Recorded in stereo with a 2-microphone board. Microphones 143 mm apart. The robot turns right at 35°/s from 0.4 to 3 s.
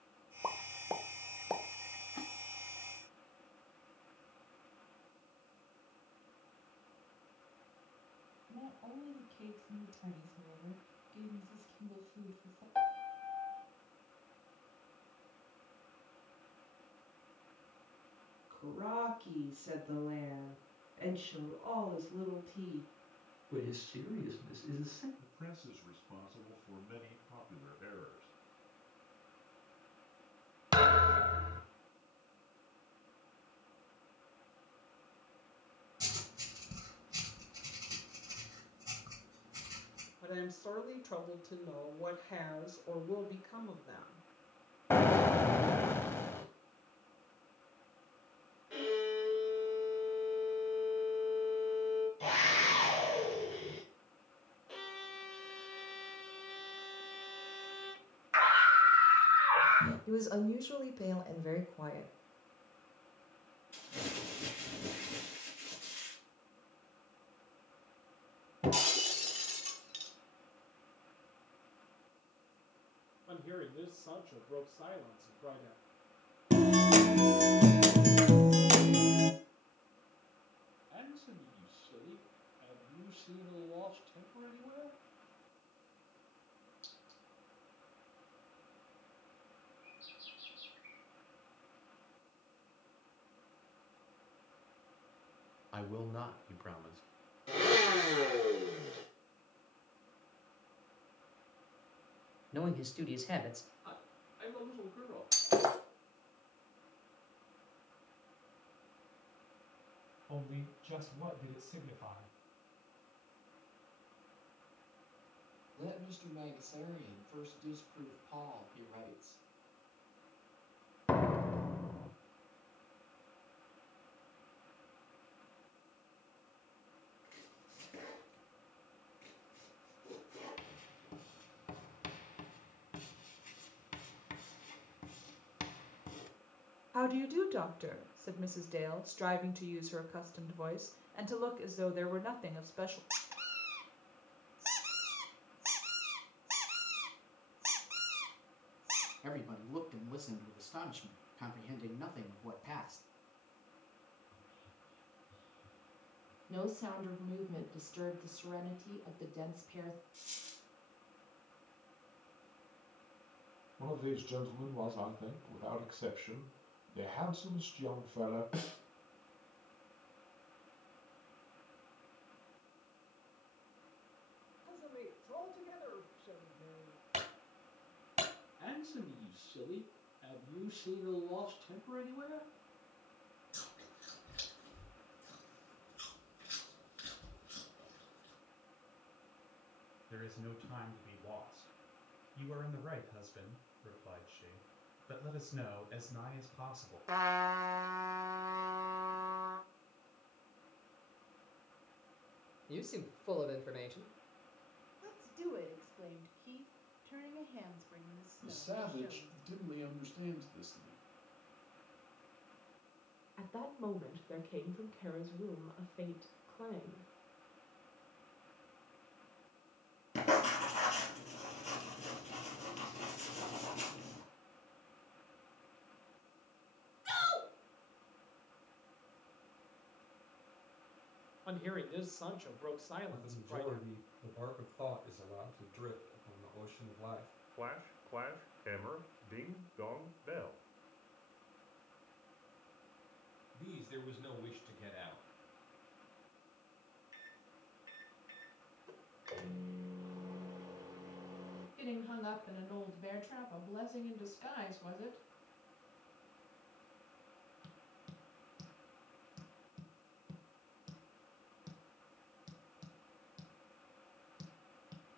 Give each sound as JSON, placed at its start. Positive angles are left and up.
{"t": 0.4, "sound": "a pop", "side_deg": -25, "distance_m": 0.6}
{"t": 2.1, "sound": "a splash", "side_deg": 30, "distance_m": 1.7}
{"t": 8.5, "sound": "a woman speaking", "side_deg": -60, "distance_m": 2.0}
{"t": 12.8, "sound": "a piano", "side_deg": 10, "distance_m": 1.3}
{"t": 18.5, "sound": "a woman speaking", "side_deg": -45, "distance_m": 2.0}
{"t": 23.5, "sound": "a man speaking", "side_deg": -20, "distance_m": 2.5}
{"t": 25.2, "sound": "a man speaking", "side_deg": -5, "distance_m": 4.0}
{"t": 30.7, "sound": "a thud", "side_deg": -35, "distance_m": 0.6}
{"t": 36.0, "sound": "writing", "side_deg": -30, "distance_m": 1.5}
{"t": 40.2, "sound": "a woman speaking", "side_deg": 30, "distance_m": 1.3}
{"t": 44.9, "sound": "an explosion", "side_deg": 15, "distance_m": 0.6}
{"t": 48.7, "sound": "a violin", "side_deg": -5, "distance_m": 3.5}
{"t": 52.2, "sound": "a scream", "side_deg": 50, "distance_m": 3.0}
{"t": 54.7, "sound": "a violin", "side_deg": 5, "distance_m": 0.6}
{"t": 58.3, "sound": "a scream", "side_deg": -20, "distance_m": 2.5}
{"t": 60.1, "sound": "a woman speaking", "side_deg": 30, "distance_m": 0.9}
{"t": 63.7, "sound": "crumpling", "side_deg": 15, "distance_m": 4.0}
{"t": 68.6, "sound": "breaking glass", "side_deg": -65, "distance_m": 1.7}
{"t": 73.3, "sound": "a man speaking", "side_deg": 35, "distance_m": 3.5}
{"t": 76.5, "sound": "a guitar", "side_deg": -65, "distance_m": 0.5}
{"t": 80.9, "sound": "a man speaking", "side_deg": -45, "distance_m": 1.5}
{"t": 86.8, "sound": "a clink", "side_deg": 20, "distance_m": 3.0}
{"t": 89.8, "sound": "a bird", "side_deg": -15, "distance_m": 1.9}
{"t": 95.7, "sound": "a man speaking", "side_deg": 5, "distance_m": 1.0}
{"t": 97.5, "sound": "a blender", "side_deg": 40, "distance_m": 3.5}
{"t": 102.5, "sound": "a man speaking", "side_deg": 0, "distance_m": 1.1}
{"t": 103.8, "sound": "a man speaking", "side_deg": 5, "distance_m": 4.0}
{"t": 105.3, "sound": "breaking glass", "side_deg": -30, "distance_m": 1.2}
{"t": 110.3, "sound": "a man speaking", "side_deg": -60, "distance_m": 2.0}
{"t": 115.8, "sound": "a woman speaking", "side_deg": -50, "distance_m": 1.7}
{"t": 121.1, "sound": "a door slam", "side_deg": 10, "distance_m": 0.6}
{"t": 127.2, "sound": "chopping", "side_deg": 15, "distance_m": 4.0}
{"t": 130.6, "sound": "writing", "side_deg": 75, "distance_m": 0.5}
{"t": 136.9, "sound": "a woman speaking", "side_deg": -15, "distance_m": 0.9}
{"t": 143.1, "sound": "a squeak", "side_deg": -20, "distance_m": 0.8}
{"t": 149.2, "sound": "a man speaking", "side_deg": 0, "distance_m": 2.5}
{"t": 154.2, "sound": "whispering", "side_deg": 20, "distance_m": 1.4}
{"t": 156.5, "sound": "a woman speaking", "side_deg": -10, "distance_m": 2.5}
{"t": 160.1, "sound": "a dropped coin", "side_deg": -75, "distance_m": 1.6}
{"t": 163.8, "sound": "a man speaking", "side_deg": -45, "distance_m": 1.9}
{"t": 168.5, "sound": "a snare drum", "side_deg": 10, "distance_m": 1.7}
{"t": 174.7, "sound": "a woman speaking", "side_deg": 40, "distance_m": 1.2}
{"t": 177.1, "sound": "a clunk", "side_deg": -55, "distance_m": 2.0}
{"t": 178.6, "sound": "a man speaking", "side_deg": 30, "distance_m": 4.0}
{"t": 183.5, "sound": "chewing", "side_deg": 15, "distance_m": 4.5}
{"t": 190.1, "sound": "a man speaking", "side_deg": -5, "distance_m": 4.5}
{"t": 197.1, "sound": "a trumpet", "side_deg": -25, "distance_m": 0.5}
{"t": 202.7, "sound": "a man speaking", "side_deg": 5, "distance_m": 0.8}
{"t": 205.0, "sound": "a woman speaking", "side_deg": -15, "distance_m": 1.1}
{"t": 208.4, "sound": "a man speaking", "side_deg": -50, "distance_m": 1.6}
{"t": 213.4, "sound": "a woman speaking", "side_deg": 10, "distance_m": 0.9}
{"t": 220.2, "sound": "writing", "side_deg": 60, "distance_m": 2.0}
{"t": 227.1, "sound": "a shout", "side_deg": -5, "distance_m": 4.5}
{"t": 231.5, "sound": "a man speaking", "side_deg": 0, "distance_m": 1.0}
{"t": 233.1, "sound": "a man speaking", "side_deg": -20, "distance_m": 1.6}
{"t": 237.6, "sound": "a man speaking", "side_deg": -20, "distance_m": 0.9}
{"t": 243.5, "sound": "a man speaking", "side_deg": 10, "distance_m": 2.0}
{"t": 247.1, "sound": "a microwave", "side_deg": -30, "distance_m": 0.7}
{"t": 251.8, "sound": "a woman speaking", "side_deg": 60, "distance_m": 2.5}
{"t": 257.6, "sound": "tapping", "side_deg": -30, "distance_m": 0.8}